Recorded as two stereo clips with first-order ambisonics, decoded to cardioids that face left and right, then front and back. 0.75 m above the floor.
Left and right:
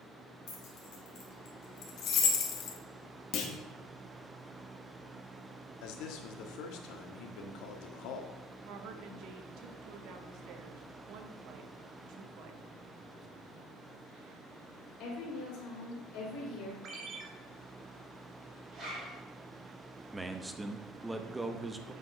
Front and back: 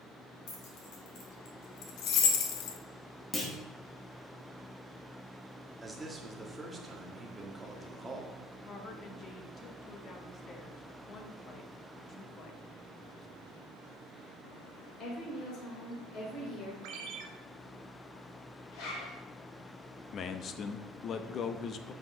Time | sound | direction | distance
0.5 | keys jangling | 40° left | 2.5 m
3.3 | a clunk | 65° left | 1.5 m
5.8 | a man speaking | 95° left | 1.5 m
8.6 | a woman speaking | 60° right | 1.4 m
15.0 | a woman speaking | 55° left | 2.5 m
16.8 | a ringtone | 150° right | 1.3 m
18.7 | a zipper | 20° right | 5 m
20.1 | a man speaking | 15° right | 0.7 m